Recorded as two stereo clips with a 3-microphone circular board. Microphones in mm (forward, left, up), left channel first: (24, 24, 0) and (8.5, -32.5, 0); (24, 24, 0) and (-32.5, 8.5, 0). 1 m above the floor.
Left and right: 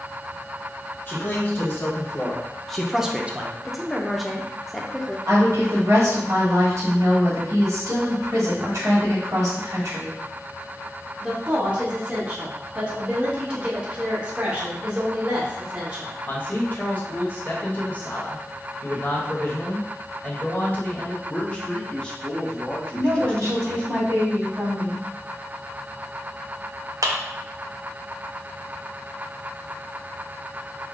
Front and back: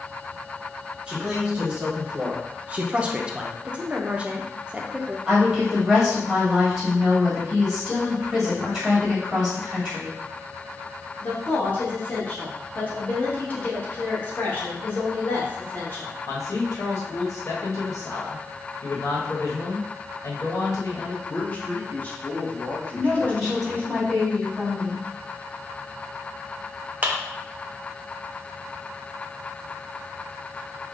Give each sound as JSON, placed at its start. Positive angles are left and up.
{"t": 1.1, "sound": "a man speaking", "azimuth_deg": 130, "distance_m": 1.3}
{"t": 3.6, "sound": "a woman speaking", "azimuth_deg": 160, "distance_m": 0.5}
{"t": 5.3, "sound": "a woman speaking", "azimuth_deg": -75, "distance_m": 1.8}
{"t": 11.2, "sound": "a woman speaking", "azimuth_deg": -40, "distance_m": 1.4}
{"t": 16.3, "sound": "a man speaking", "azimuth_deg": 15, "distance_m": 1.2}
{"t": 21.3, "sound": "a man speaking", "azimuth_deg": 20, "distance_m": 0.9}
{"t": 22.9, "sound": "a woman speaking", "azimuth_deg": -75, "distance_m": 2.0}
{"t": 27.0, "sound": "a clap", "azimuth_deg": -105, "distance_m": 0.6}